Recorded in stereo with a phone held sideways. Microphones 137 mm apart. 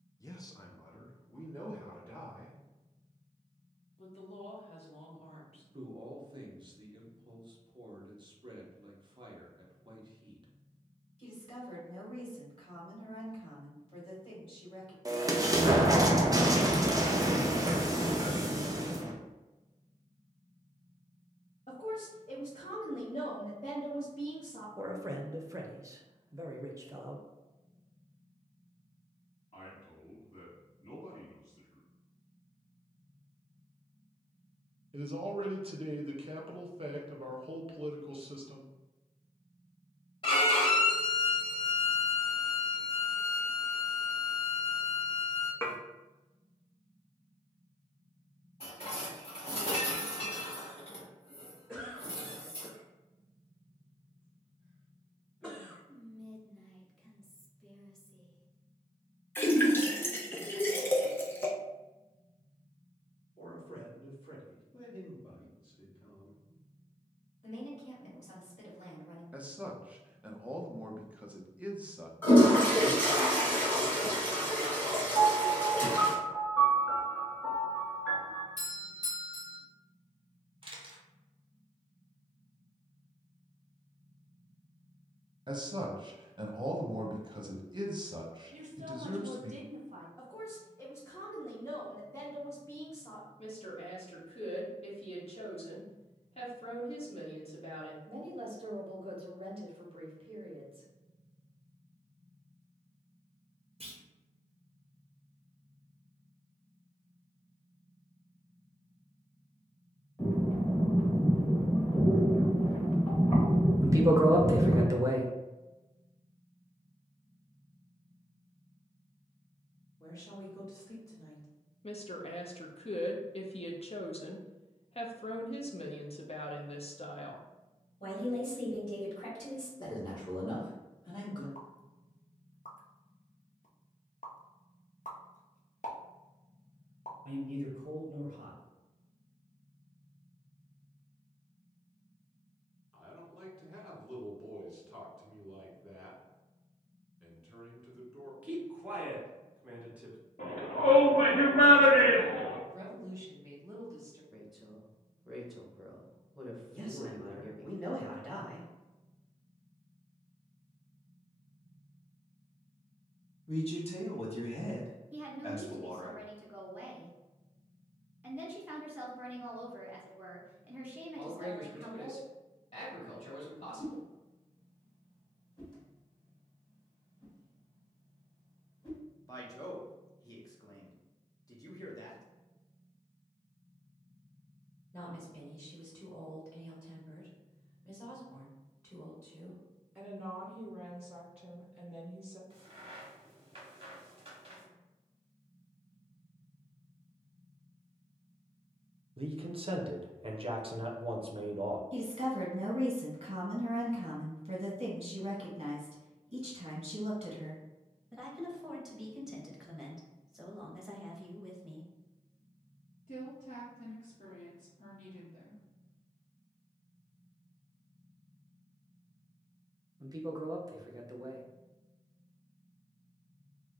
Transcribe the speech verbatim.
Yes, I mutter, we know how to die. But the law has long arms. Through all things the impulse poured and spread like fire at white heat. He discovered no reason, common or uncommon, for the things she recognized. Of course, it was commonly known that Benda was being sought for a friend of Freddy's. Very rich fellow. I am told that nobody knows the truth. It is already today the capital fact of our whole political system. Midnight conspiracy. Or a friend of Freddy. Let him bite, said Tom. The main encampment was on a spit of land running as such, and all the more because it is such. As such, and all the more because it is such, You're so it deserves much more to be dignified. Of course, it was commonly known that Benda was being sought. Mister Astor could, if he had chosen, have thrown his millions about it. Many less durable goods were rented for brief periods. When people grow up, they forget the way. Where shall we go to sleep tonight? Mister Astor could, if he had chosen, have thrown his millions about in this style. While he lay sleeping, David crept to his... That is natural enough, and I'm glad... I am neither cold nor hot. I don't like to have little boys talk to me like that. And turning to the door... Keep quiet, commanded Tibbs. Over humanity! Revolution made little disturb. Rachel, Rachel, girl, what a fool yes, I mutter. We know how to die. Read your tale with your head. He had no need to be so ready to go away. And then she found herself burning all over, as it were, in her shame at all discovering how bold... Agriculture was impossible. By Jove, he exclaimed. Did you hear that? Not Miss Binny, she was too old and ill-tempered. Miss Osborne, too old too. At a nod he ransacked him, and then he said... Lee consented, and Jackson at once made off. He discovered no reason, common or uncommon, for the things she recognized, each time she looked at her. But I can afford to be contented, Clement, so long as I have you with me. Skill, tact, and experience are needed there. When people grow up, they forget the way.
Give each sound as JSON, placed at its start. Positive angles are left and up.
{"t": 0.2, "sound": "a man speaking", "side_deg": 25, "distance_m": 0.5}
{"t": 4.0, "sound": "a woman speaking", "side_deg": 50, "distance_m": 0.9}
{"t": 5.7, "sound": "a man speaking", "side_deg": -35, "distance_m": 0.7}
{"t": 11.2, "sound": "a woman speaking", "side_deg": 45, "distance_m": 1.7}
{"t": 15.1, "sound": "an explosion", "side_deg": -25, "distance_m": 0.5}
{"t": 21.7, "sound": "a woman speaking", "side_deg": 60, "distance_m": 0.8}
{"t": 24.8, "sound": "a man speaking", "side_deg": -25, "distance_m": 0.6}
{"t": 29.5, "sound": "a man speaking", "side_deg": 60, "distance_m": 1.5}
{"t": 34.9, "sound": "a man speaking", "side_deg": -45, "distance_m": 0.6}
{"t": 40.2, "sound": "a violin", "side_deg": 40, "distance_m": 1.3}
{"t": 45.6, "sound": "dishes clattering", "side_deg": 20, "distance_m": 0.7}
{"t": 48.6, "sound": "dishes clattering", "side_deg": 50, "distance_m": 1.4}
{"t": 51.7, "sound": "a cough", "side_deg": 0, "distance_m": 0.9}
{"t": 55.9, "sound": "whispering", "side_deg": 5, "distance_m": 1.1}
{"t": 59.4, "sound": "a splash", "side_deg": 15, "distance_m": 0.5}
{"t": 63.4, "sound": "a man speaking", "side_deg": 45, "distance_m": 1.4}
{"t": 64.7, "sound": "a man speaking", "side_deg": 40, "distance_m": 1.2}
{"t": 67.4, "sound": "a woman speaking", "side_deg": 55, "distance_m": 1.4}
{"t": 69.3, "sound": "a man speaking", "side_deg": -10, "distance_m": 0.5}
{"t": 72.2, "sound": "a toilet flushing", "side_deg": 15, "distance_m": 1.3}
{"t": 75.1, "sound": "a piano", "side_deg": 0, "distance_m": 1.6}
{"t": 78.6, "sound": "a doorbell", "side_deg": -30, "distance_m": 1.1}
{"t": 80.6, "sound": "a camera shutter", "side_deg": -40, "distance_m": 0.6}
{"t": 85.5, "sound": "a man speaking", "side_deg": -35, "distance_m": 0.7}
{"t": 88.5, "sound": "a woman speaking", "side_deg": -60, "distance_m": 0.8}
{"t": 90.2, "sound": "a woman speaking", "side_deg": 20, "distance_m": 1.1}
{"t": 93.4, "sound": "a woman speaking", "side_deg": 45, "distance_m": 1.2}
{"t": 98.1, "sound": "a woman speaking", "side_deg": -45, "distance_m": 1.0}
{"t": 103.8, "sound": "a clunk", "side_deg": -45, "distance_m": 0.7}
{"t": 110.2, "sound": "breathing", "side_deg": 20, "distance_m": 1.0}
{"t": 113.8, "sound": "a man speaking", "side_deg": -25, "distance_m": 0.6}
{"t": 120.0, "sound": "a woman speaking", "side_deg": 25, "distance_m": 1.1}
{"t": 121.8, "sound": "a woman speaking", "side_deg": 50, "distance_m": 0.5}
{"t": 128.0, "sound": "a woman speaking", "side_deg": 55, "distance_m": 1.6}
{"t": 129.8, "sound": "a man speaking", "side_deg": 35, "distance_m": 1.4}
{"t": 131.6, "sound": "a pop", "side_deg": 65, "distance_m": 0.5}
{"t": 137.2, "sound": "a man speaking", "side_deg": -70, "distance_m": 0.7}
{"t": 142.9, "sound": "a man speaking", "side_deg": 0, "distance_m": 1.5}
{"t": 148.4, "sound": "a man speaking", "side_deg": -10, "distance_m": 0.9}
{"t": 150.4, "sound": "a shout", "side_deg": 80, "distance_m": 0.8}
{"t": 152.7, "sound": "a woman speaking", "side_deg": -25, "distance_m": 1.1}
{"t": 154.3, "sound": "a woman speaking", "side_deg": 0, "distance_m": 0.9}
{"t": 156.7, "sound": "a man speaking", "side_deg": 5, "distance_m": 1.6}
{"t": 163.5, "sound": "a man speaking", "side_deg": 50, "distance_m": 1.1}
{"t": 165.1, "sound": "a woman speaking", "side_deg": -10, "distance_m": 0.6}
{"t": 171.2, "sound": "a man speaking", "side_deg": 45, "distance_m": 1.8}
{"t": 173.8, "sound": "a whoosh", "side_deg": 40, "distance_m": 1.5}
{"t": 179.3, "sound": "a man speaking", "side_deg": 25, "distance_m": 0.8}
{"t": 184.9, "sound": "a woman speaking", "side_deg": 20, "distance_m": 1.3}
{"t": 189.9, "sound": "a woman speaking", "side_deg": -5, "distance_m": 0.7}
{"t": 192.5, "sound": "a crack", "side_deg": -40, "distance_m": 0.9}
{"t": 199.2, "sound": "a man speaking", "side_deg": -45, "distance_m": 0.6}
{"t": 201.9, "sound": "a woman speaking", "side_deg": -45, "distance_m": 1.2}
{"t": 208.1, "sound": "a woman speaking", "side_deg": 0, "distance_m": 1.0}
{"t": 213.1, "sound": "a woman speaking", "side_deg": 50, "distance_m": 0.8}
{"t": 220.0, "sound": "a man speaking", "side_deg": -30, "distance_m": 0.6}